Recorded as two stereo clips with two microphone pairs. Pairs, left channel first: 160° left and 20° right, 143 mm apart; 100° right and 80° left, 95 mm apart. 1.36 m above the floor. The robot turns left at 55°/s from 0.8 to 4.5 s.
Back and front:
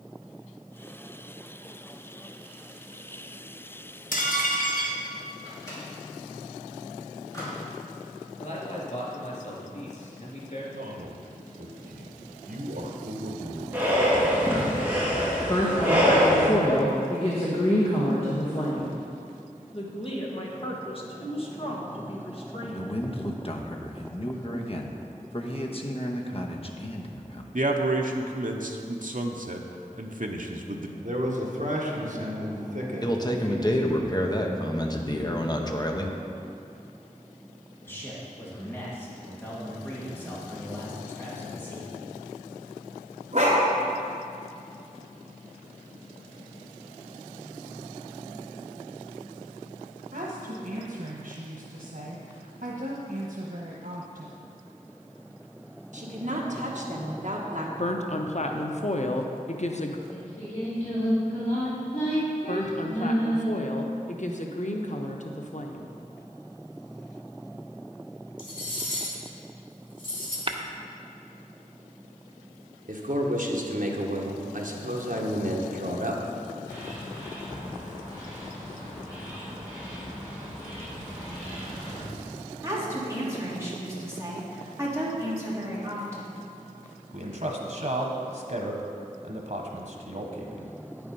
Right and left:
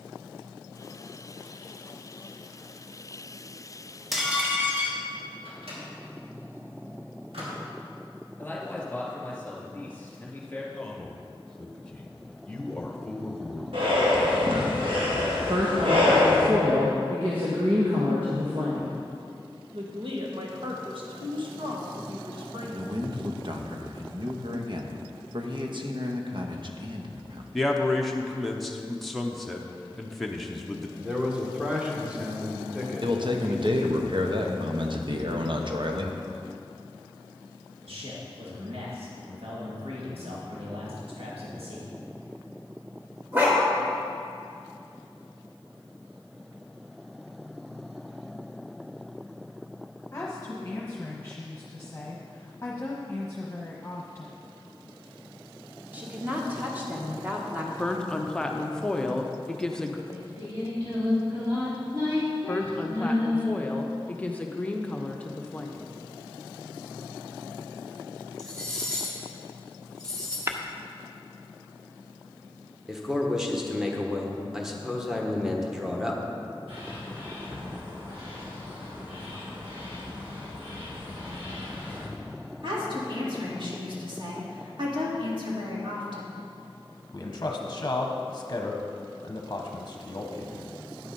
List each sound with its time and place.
4.1 s dishes clattering: 170° left, 1.1 m; by 5.0 s 150° left, 1.1 m
5.5 s a microwave: 90° left, 2.5 m
8.4 s a man speaking: 170° right, 2.5 m
10.7 s a man speaking: 20° right, 1.2 m
13.7 s breathing: 55° left, 1.9 m
15.5 s a woman speaking: 110° left, 1.4 m
19.7 s a woman speaking: 110° left, 1.6 m
22.7 s a man speaking: 110° left, 0.9 m
27.5 s a man speaking: 10° right, 0.7 m
31.0 s a man speaking: straight ahead, 1.5 m
33.0 s a man speaking: 100° left, 0.9 m
37.8 s a man speaking: 85° left, 1.9 m
43.3 s a dog barking: 10° left, 2.5 m
50.1 s a woman speaking: 35° right, 1.1 m
55.9 s a woman speaking: 10° left, 1.5 m
57.8 s a woman speaking: 175° right, 0.6 m
60.1 s singing: 130° left, 3 m
62.5 s a woman speaking: 170° right, 0.8 m
68.4 s cutlery clinking: straight behind, 2.5 m
70.5 s tapping: 20° left, 0.6 m
72.9 s a man speaking: 5° right, 1.2 m
76.7 s a bird: 90° left, 3.5 m
82.6 s a woman speaking: 50° left, 2.5 m
87.1 s a man speaking: 45° right, 0.9 m